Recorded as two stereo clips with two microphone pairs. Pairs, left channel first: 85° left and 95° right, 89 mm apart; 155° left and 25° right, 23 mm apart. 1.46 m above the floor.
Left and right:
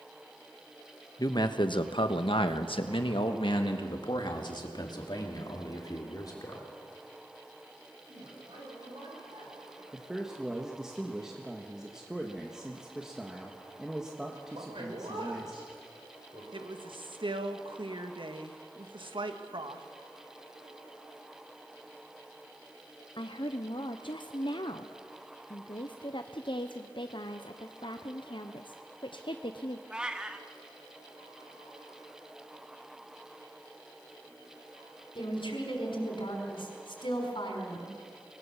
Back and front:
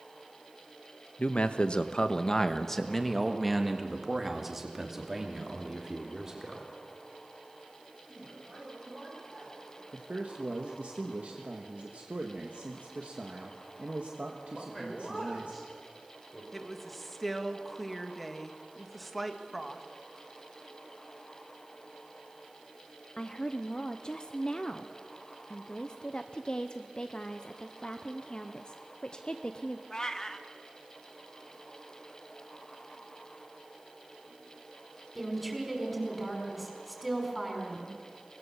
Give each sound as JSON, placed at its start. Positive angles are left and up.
{"t": 1.2, "sound": "a man speaking", "azimuth_deg": 130, "distance_m": 1.2}
{"t": 8.1, "sound": "a man speaking", "azimuth_deg": -105, "distance_m": 10.0}
{"t": 9.9, "sound": "a man speaking", "azimuth_deg": -10, "distance_m": 1.4}
{"t": 14.5, "sound": "a man speaking", "azimuth_deg": -110, "distance_m": 5.0}
{"t": 16.5, "sound": "a woman speaking", "azimuth_deg": -115, "distance_m": 1.6}
{"t": 23.2, "sound": "a woman speaking", "azimuth_deg": 110, "distance_m": 0.7}
{"t": 29.9, "sound": "a cat meowing", "azimuth_deg": -165, "distance_m": 1.0}
{"t": 35.1, "sound": "a woman speaking", "azimuth_deg": 65, "distance_m": 5.0}